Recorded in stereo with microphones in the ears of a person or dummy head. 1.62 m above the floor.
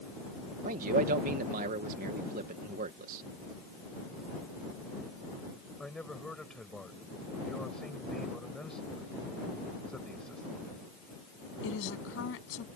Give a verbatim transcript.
Mind you, I don't mean that Myra was merely flippant and wordless. I never heard of Ted Barton. You're on seeing the name on a medicine, said the assistant. It is a current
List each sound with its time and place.
0.6 s a man speaking: 55° right (ahead or behind)
5.8 s a man speaking: 5° left (ahead or behind)
11.6 s a woman speaking: 80° left